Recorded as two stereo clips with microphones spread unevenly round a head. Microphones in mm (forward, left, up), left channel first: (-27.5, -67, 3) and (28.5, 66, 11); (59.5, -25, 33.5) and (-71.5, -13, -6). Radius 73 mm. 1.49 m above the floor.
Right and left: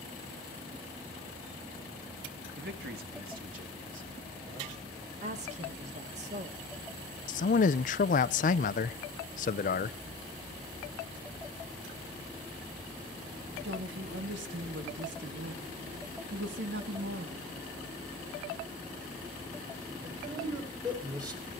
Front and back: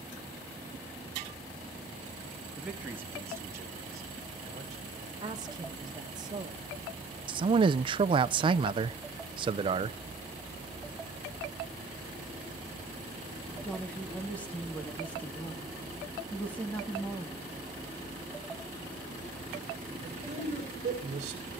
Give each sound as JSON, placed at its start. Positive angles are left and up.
{"t": 2.6, "sound": "a man speaking", "azimuth_deg": 85, "distance_m": 1.7}
{"t": 5.2, "sound": "a woman speaking", "azimuth_deg": 110, "distance_m": 2.0}
{"t": 7.3, "sound": "a man speaking", "azimuth_deg": -125, "distance_m": 0.5}
{"t": 13.6, "sound": "a woman speaking", "azimuth_deg": 75, "distance_m": 2.0}
{"t": 20.0, "sound": "a man speaking", "azimuth_deg": 130, "distance_m": 5.5}